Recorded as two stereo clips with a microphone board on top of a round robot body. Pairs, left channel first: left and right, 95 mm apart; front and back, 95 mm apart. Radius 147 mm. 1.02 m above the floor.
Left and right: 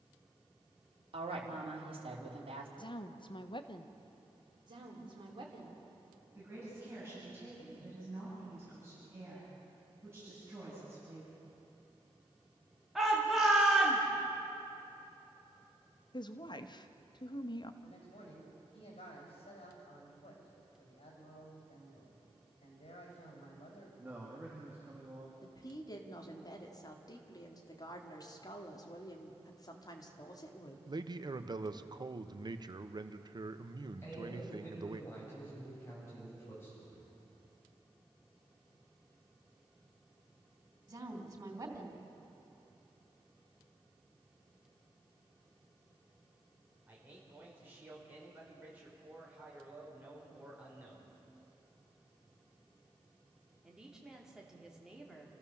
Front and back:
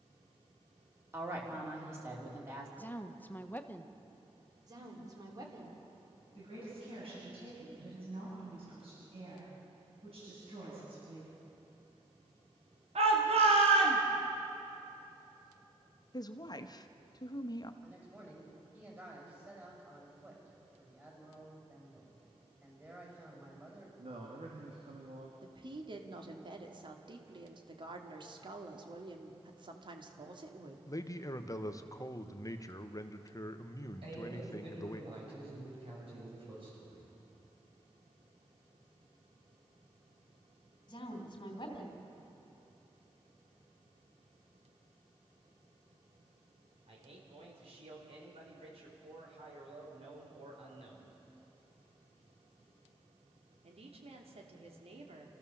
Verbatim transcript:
All right, Mama, he said with his ass down. It's my weapon. Down, it's my weapon. The greatest care should be taken that it does not use oxygen air, which destroys its flavor. Advan! His wife, to whom he... The next morning, King Agaias set out on foot to the Admiral's Bungalow. And there I found my mother... No, everything is coming along. The pea did not embed itself deeply into the gardener's skull as William had sometimes thought it would. Lady Arabella's cold nature rendered her immune to anything in the way. Writers who recounted close to me. Down, it's my weapon. I ain't going to shield anybody rich or poor, high or low, known or unknown. And each man said to his neighbor,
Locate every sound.
1.1 s a woman speaking: 115° right, 3 m
2.8 s a woman speaking: 70° left, 1.4 m
4.7 s a woman speaking: 130° right, 4 m
6.3 s a woman speaking: 155° right, 8 m
12.9 s a shout: 175° right, 2 m
16.1 s a woman speaking: 50° left, 1.2 m
17.8 s a man speaking: 115° left, 7 m
24.0 s a man speaking: 165° right, 2.5 m
25.4 s a woman speaking: 140° left, 2 m
30.9 s a man speaking: 50° right, 1.2 m
34.0 s a man speaking: 155° left, 8 m
40.9 s a woman speaking: 40° right, 3 m
46.9 s a man speaking: 165° right, 5 m
53.6 s a woman speaking: 175° right, 3 m